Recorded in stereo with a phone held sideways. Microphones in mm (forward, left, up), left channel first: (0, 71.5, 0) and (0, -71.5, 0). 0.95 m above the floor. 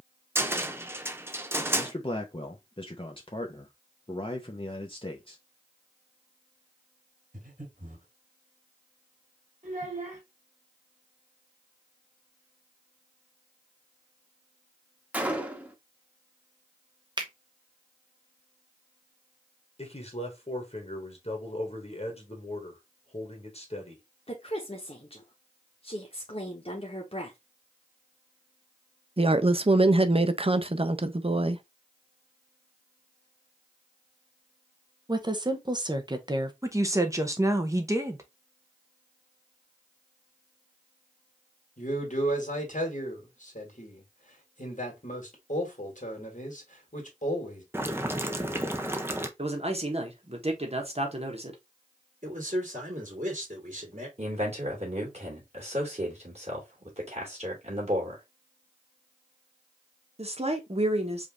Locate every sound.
0.3 s a cupboard door: 15° right (ahead or behind), 0.5 m
1.8 s a man speaking: 35° left (ahead or behind), 0.6 m
7.3 s breathing: 70° right (ahead or behind), 3 m
9.6 s a child speaking: 55° right (ahead or behind), 2.5 m
15.1 s a gunshot: 10° right (ahead or behind), 0.8 m
17.2 s a finger snap: 30° right (ahead or behind), 0.9 m
19.8 s a man speaking: 45° left (ahead or behind), 1.3 m
24.3 s a woman speaking: 40° left (ahead or behind), 1.0 m
29.2 s a woman speaking: 45° right (ahead or behind), 0.5 m
35.1 s a woman speaking: 30° right (ahead or behind), 0.7 m
36.6 s a woman speaking: 20° right (ahead or behind), 0.8 m
41.8 s a man speaking: 60° left (ahead or behind), 2.0 m
47.7 s boiling: 15° right (ahead or behind), 0.6 m
49.4 s a man speaking: 45° right (ahead or behind), 1.2 m
52.2 s a man speaking: 60° right (ahead or behind), 2.5 m
54.2 s a man speaking: 50° right (ahead or behind), 2.5 m
60.2 s a woman speaking: 50° right (ahead or behind), 1.0 m